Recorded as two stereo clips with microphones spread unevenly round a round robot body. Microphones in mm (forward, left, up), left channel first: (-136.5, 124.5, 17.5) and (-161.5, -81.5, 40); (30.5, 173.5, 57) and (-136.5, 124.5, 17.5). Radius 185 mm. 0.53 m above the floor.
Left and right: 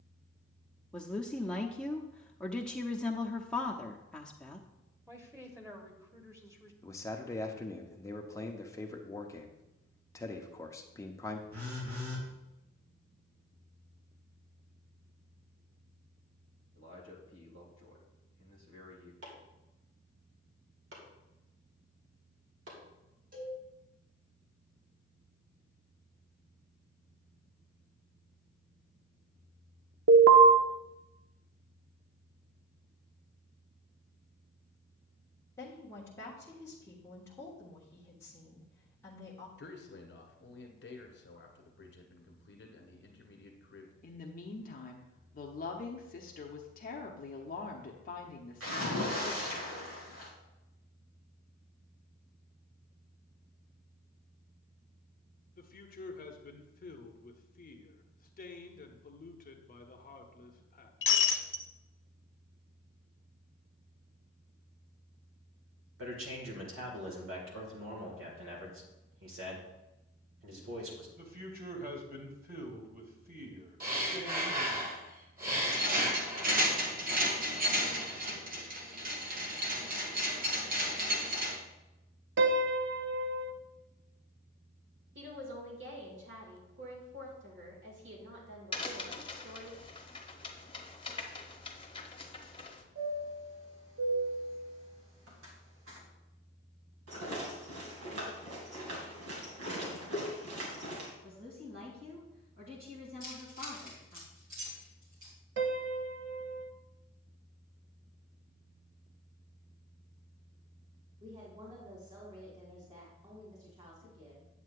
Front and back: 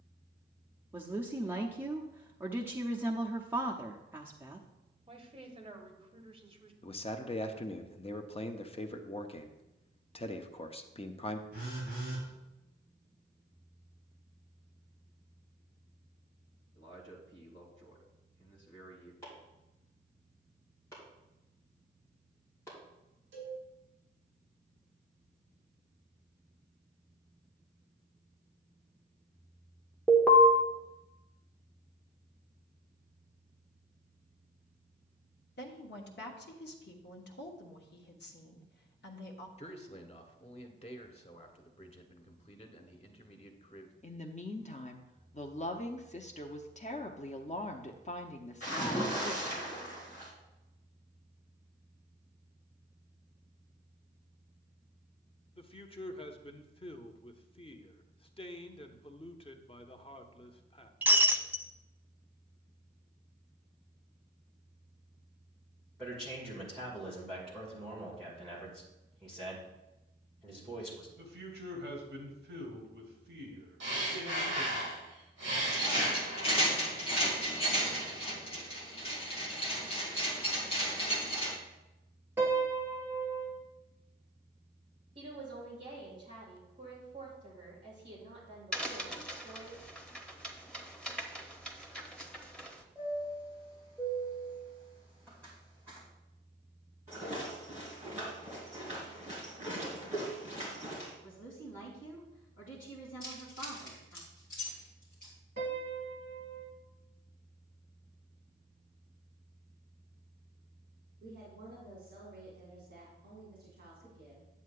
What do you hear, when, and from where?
0.9 s a woman speaking: 155° left, 0.8 m
5.1 s a woman speaking: 175° right, 1.5 m
6.8 s a man speaking: 55° left, 0.7 m
11.5 s a phone buzzing: 100° right, 4 m
16.8 s a man speaking: 55° right, 2 m
19.2 s chopping: 70° right, 2 m
23.3 s a cowbell: 140° right, 5 m
30.1 s an alarm: 75° right, 0.5 m
35.6 s a woman speaking: 10° left, 1.2 m
39.6 s a man speaking: 75° left, 1.7 m
44.0 s a woman speaking: 70° left, 0.8 m
48.6 s a splash: 50° right, 1.3 m
55.5 s a man speaking: 80° left, 1.1 m
61.0 s breaking glass: 110° left, 1.0 m
66.0 s a man speaking: 80° right, 2 m
71.2 s a man speaking: 145° right, 3 m
73.8 s breathing: 145° right, 3 m
75.7 s a rattle: 50° right, 0.7 m
82.4 s a piano: 100° right, 0.6 m
85.2 s a woman speaking: 110° right, 2 m
88.7 s a crack: 115° left, 1.2 m
93.0 s a chime: 75° right, 1.9 m
97.1 s a rattle: 80° right, 2.0 m
101.2 s a woman speaking: 45° right, 3 m
103.2 s keys jangling: 45° right, 2 m
105.6 s a piano: 100° right, 0.6 m
111.2 s a woman speaking: 155° right, 2.5 m